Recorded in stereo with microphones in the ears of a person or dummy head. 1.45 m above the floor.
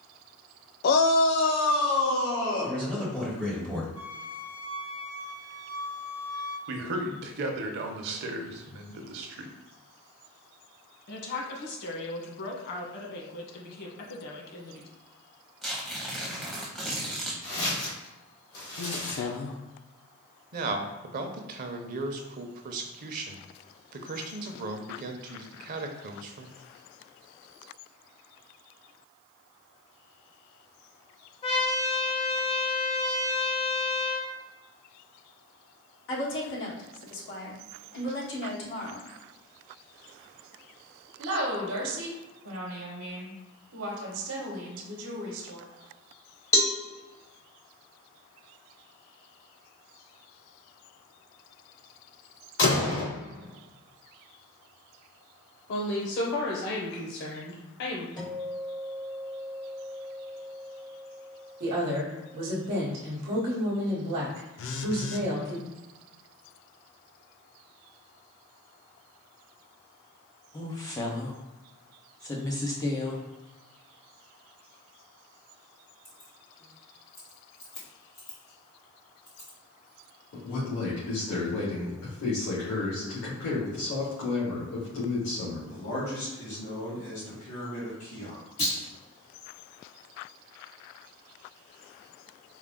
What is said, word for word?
Oh! There is another point of great importance. We hurried together down the stairs and into the street. An attack of hysteria which broke out at a banquet and became epidemic in the news. Now, about the time of Nero's cruel persecution, the Christians of Rome began to use the catacombs for I will take the note, said the squire, and will let you know tomorrow. Hello, Darcy, went on a young man, who walked unsteadily into the jewelry store. Only, so far as I am concerned, I am... The other was a bent and broken woman in black, whose veil could... Poor fellow, said Missus Dale. What light is there lighting a face like hers to compare with the soft glamour of the midsummer? The largest is known as the Pyramid of Cheops.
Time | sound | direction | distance
0.8 | a shout | 50° left (ahead or behind) | 0.6 m
2.6 | a man speaking | 5° left (ahead or behind) | 1.1 m
4.0 | a flute | 15° right (ahead or behind) | 1.2 m
6.7 | a man speaking | 60° right (ahead or behind) | 0.7 m
11.1 | a woman speaking | 60° left (ahead or behind) | 1.0 m
15.6 | tearing paper | 5° left (ahead or behind) | 0.7 m
17.4 | footsteps | 30° left (ahead or behind) | 1.9 m
18.8 | a woman speaking | 75° left (ahead or behind) | 0.5 m
20.5 | a man speaking | 50° right (ahead or behind) | 0.6 m
31.4 | a trumpet | 30° left (ahead or behind) | 1.1 m
36.1 | a woman speaking | 65° left (ahead or behind) | 1.5 m
41.2 | a woman speaking | 75° right (ahead or behind) | 0.9 m
46.5 | a cowbell | 10° left (ahead or behind) | 0.8 m
52.6 | a door slam | 70° left (ahead or behind) | 1.9 m
55.7 | a woman speaking | 65° left (ahead or behind) | 0.8 m
58.2 | a guitar | 20° left (ahead or behind) | 1.1 m
61.6 | a woman speaking | 45° right (ahead or behind) | 1.0 m
64.6 | a phone buzzing | 70° left (ahead or behind) | 0.5 m
70.5 | a woman speaking | 15° left (ahead or behind) | 0.7 m
76.0 | keys jangling | 15° left (ahead or behind) | 1.0 m
80.3 | a man speaking | 75° left (ahead or behind) | 1.8 m
85.7 | a man speaking | 50° left (ahead or behind) | 1.6 m
88.6 | a clunk | 35° left (ahead or behind) | 1.6 m